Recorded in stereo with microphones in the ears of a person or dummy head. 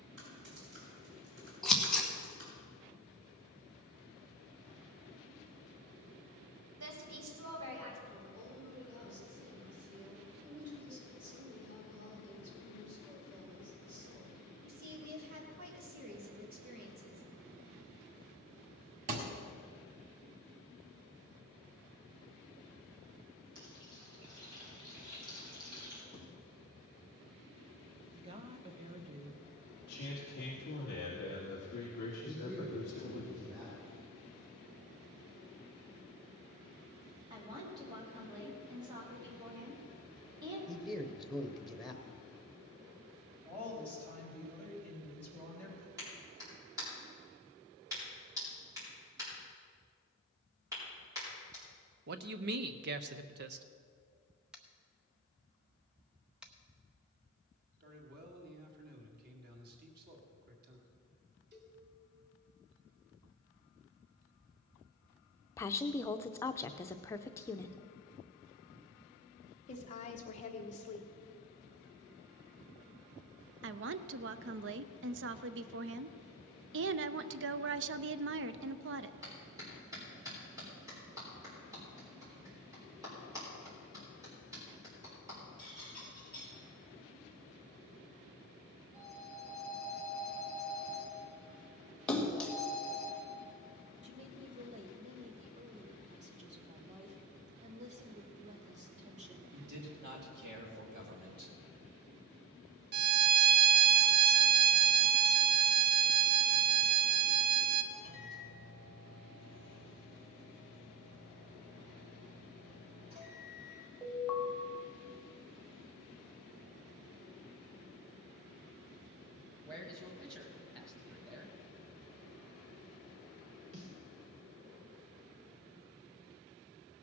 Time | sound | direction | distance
0.2 | typing on a keyboard | 60° right (ahead or behind) | 5 m
1.6 | scissors | centre (ahead or behind) | 1.4 m
6.8 | a woman speaking | 90° right | 3 m
8.1 | a woman speaking | 40° right (ahead or behind) | 5.5 m
14.6 | a woman speaking | 50° right (ahead or behind) | 1.8 m
19.1 | a thud | 45° right (ahead or behind) | 1.4 m
23.6 | frying | 50° right (ahead or behind) | 5 m
26.1 | a thud | 5° right (ahead or behind) | 3.5 m
28.1 | a woman speaking | 30° right (ahead or behind) | 1.0 m
29.8 | a man speaking | 55° left (ahead or behind) | 3 m
32.2 | a man speaking | 55° right (ahead or behind) | 5 m
37.3 | a woman speaking | 20° right (ahead or behind) | 3 m
40.7 | a man speaking | centre (ahead or behind) | 0.8 m
43.5 | a woman speaking | 10° left (ahead or behind) | 4 m
46.0 | a clap | 20° right (ahead or behind) | 4 m
52.1 | a man speaking | 55° right (ahead or behind) | 0.6 m
54.5 | tapping | 5° right (ahead or behind) | 0.6 m
57.8 | a man speaking | 55° right (ahead or behind) | 2 m
61.5 | a cowbell | 50° right (ahead or behind) | 2.5 m
65.6 | a woman speaking | 15° left (ahead or behind) | 0.5 m
69.7 | a woman speaking | 40° left (ahead or behind) | 1.2 m
73.6 | a woman speaking | 60° right (ahead or behind) | 0.5 m
79.2 | a clap | 20° right (ahead or behind) | 3.5 m
85.6 | dishes clattering | 40° right (ahead or behind) | 5 m
88.9 | a phone ringing | 45° right (ahead or behind) | 5.5 m
92.1 | a splash | 5° left (ahead or behind) | 1.3 m
94.0 | a woman speaking | 40° right (ahead or behind) | 1.0 m
99.5 | a man speaking | 60° right (ahead or behind) | 2.5 m
102.9 | a violin | 55° right (ahead or behind) | 1.0 m
107.9 | a microwave | 30° right (ahead or behind) | 4.5 m
114.0 | an alarm | 10° left (ahead or behind) | 1.0 m
119.7 | a man speaking | 15° right (ahead or behind) | 1.3 m
123.7 | a snare drum | 35° right (ahead or behind) | 1.3 m